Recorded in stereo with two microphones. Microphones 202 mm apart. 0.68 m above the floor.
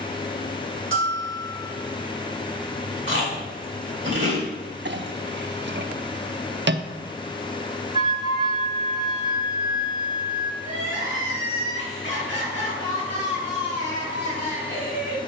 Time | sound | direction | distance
0.9 | a bell | 85° right | 4.5 m
3.1 | chewing | 70° right (ahead or behind) | 3.5 m
4.8 | a clink | 60° right (ahead or behind) | 0.7 m
7.9 | a flute | 20° right (ahead or behind) | 2.5 m
10.6 | crying | 85° right | 5 m